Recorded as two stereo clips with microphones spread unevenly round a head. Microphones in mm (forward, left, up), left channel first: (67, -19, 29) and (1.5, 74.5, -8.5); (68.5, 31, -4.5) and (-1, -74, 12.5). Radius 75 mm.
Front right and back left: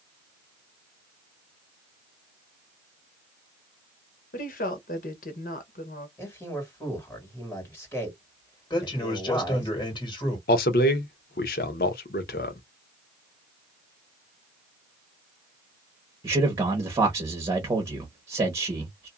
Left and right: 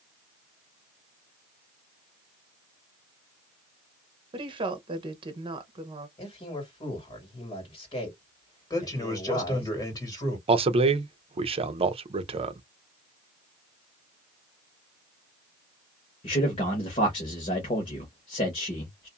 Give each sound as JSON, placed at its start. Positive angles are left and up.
{"t": 4.3, "sound": "a woman speaking", "azimuth_deg": -75, "distance_m": 1.0}
{"t": 6.2, "sound": "a man speaking", "azimuth_deg": 10, "distance_m": 1.9}
{"t": 8.7, "sound": "a man speaking", "azimuth_deg": 5, "distance_m": 1.9}
{"t": 10.5, "sound": "a man speaking", "azimuth_deg": -75, "distance_m": 0.7}
{"t": 16.2, "sound": "a man speaking", "azimuth_deg": 85, "distance_m": 1.2}